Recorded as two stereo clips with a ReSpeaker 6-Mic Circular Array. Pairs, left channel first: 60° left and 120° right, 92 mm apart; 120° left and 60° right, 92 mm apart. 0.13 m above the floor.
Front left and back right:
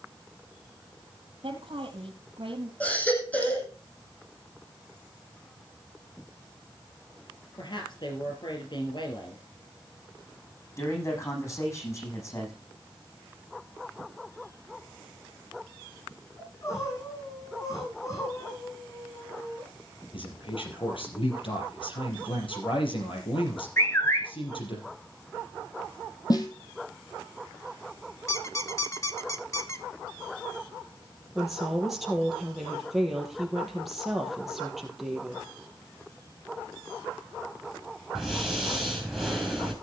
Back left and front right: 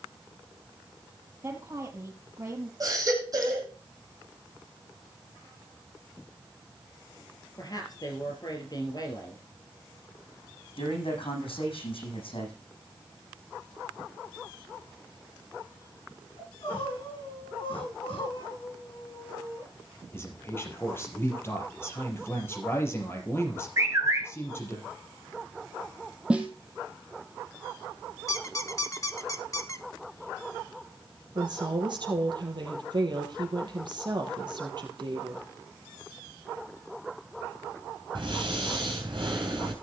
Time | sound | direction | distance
1.4 | a woman speaking | 115° right | 3.5 m
2.8 | a baby crying | 15° right | 4 m
7.6 | a woman speaking | 85° left | 3 m
10.8 | a man speaking | 115° left | 7.5 m
16.4 | crying | 115° left | 8 m
20.1 | a man speaking | 60° left | 4 m
23.8 | a bird | 5° right | 2 m
26.3 | a snare drum | 15° left | 1.9 m
28.3 | a squeak | 95° left | 0.7 m
31.4 | a woman speaking | 30° right | 3.5 m
38.1 | breathing | 30° right | 4.5 m